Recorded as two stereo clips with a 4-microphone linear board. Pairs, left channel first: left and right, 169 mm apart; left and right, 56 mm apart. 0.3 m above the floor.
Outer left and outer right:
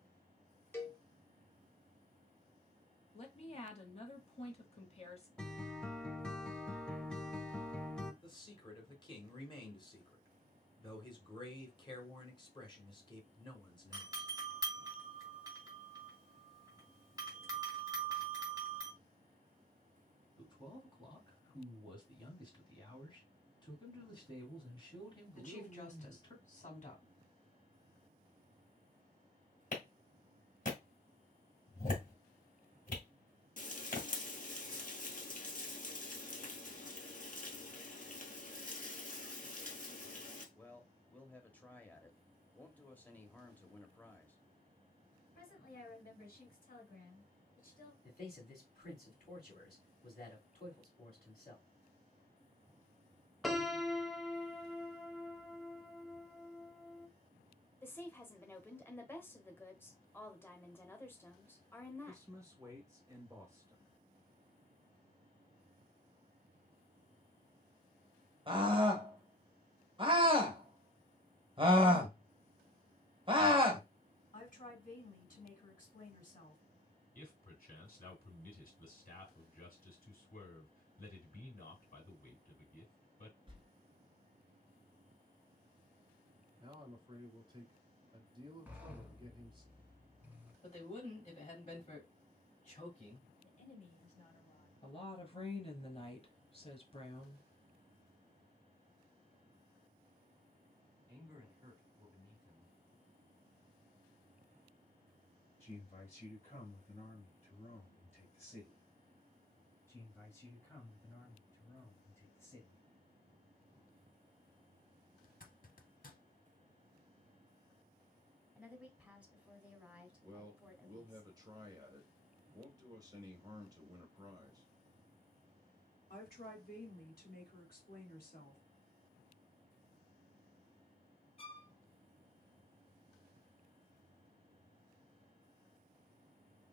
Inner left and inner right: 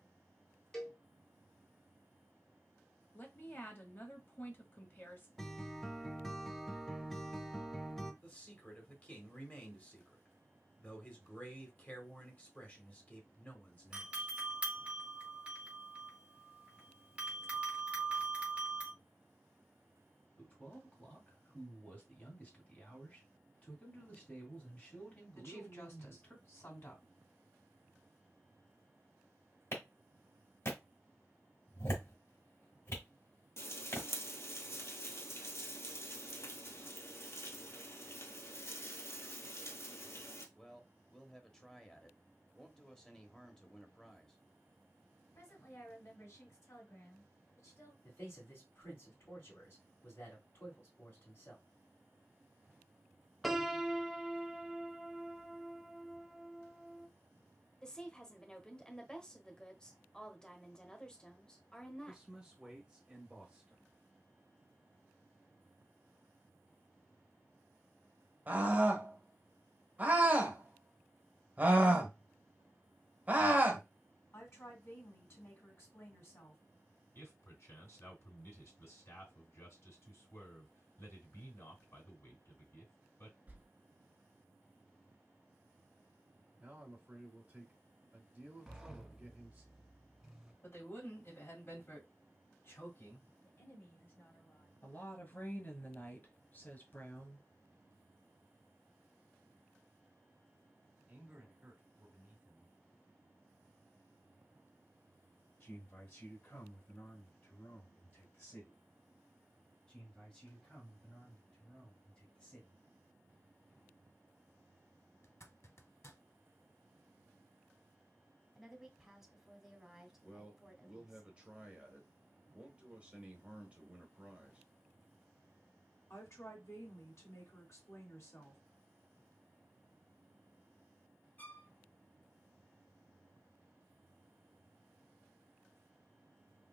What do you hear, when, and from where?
0.7 s a cowbell: 15° left (ahead or behind), 1.0 m
3.1 s a woman speaking: 40° left (ahead or behind), 1.2 m
5.4 s a guitar: 5° left (ahead or behind), 0.5 m
8.2 s a man speaking: 30° left (ahead or behind), 1.3 m
13.9 s a doorbell: 20° right (ahead or behind), 1.7 m
20.4 s a man speaking: 25° left (ahead or behind), 2.0 m
25.4 s a woman speaking: 50° left (ahead or behind), 2.5 m
29.7 s a clap: 50° left (ahead or behind), 1.8 m
33.6 s frying: 50° left (ahead or behind), 1.2 m
40.5 s a man speaking: 10° left (ahead or behind), 0.9 m
45.4 s a woman speaking: 60° left (ahead or behind), 2.5 m
48.0 s a man speaking: 45° left (ahead or behind), 2 m
53.4 s a piano: centre (ahead or behind), 0.5 m
57.8 s a woman speaking: 15° left (ahead or behind), 0.9 m
62.0 s a man speaking: 20° right (ahead or behind), 1.1 m
68.5 s a scream: 30° right (ahead or behind), 1.2 m
74.3 s a woman speaking: 55° left (ahead or behind), 2.5 m
77.2 s a man speaking: 60° left (ahead or behind), 2.5 m
83.5 s a whoosh: 30° right (ahead or behind), 0.9 m
86.6 s a man speaking: 25° right (ahead or behind), 1.7 m
88.7 s a sliding door: 10° right (ahead or behind), 0.9 m
90.6 s a man speaking: 40° left (ahead or behind), 2.0 m
93.4 s a woman speaking: 45° left (ahead or behind), 1.9 m
94.8 s a woman speaking: 35° left (ahead or behind), 1.6 m
101.1 s a man speaking: 25° right (ahead or behind), 1.8 m
105.6 s a man speaking: 40° left (ahead or behind), 1.5 m
109.9 s a man speaking: 15° left (ahead or behind), 1.3 m
115.2 s a zipper: 55° left (ahead or behind), 0.7 m
118.5 s a woman speaking: 5° right (ahead or behind), 1.0 m
120.2 s a man speaking: 20° right (ahead or behind), 1.4 m
126.1 s a woman speaking: 60° left (ahead or behind), 2 m
131.4 s a violin: 35° left (ahead or behind), 0.7 m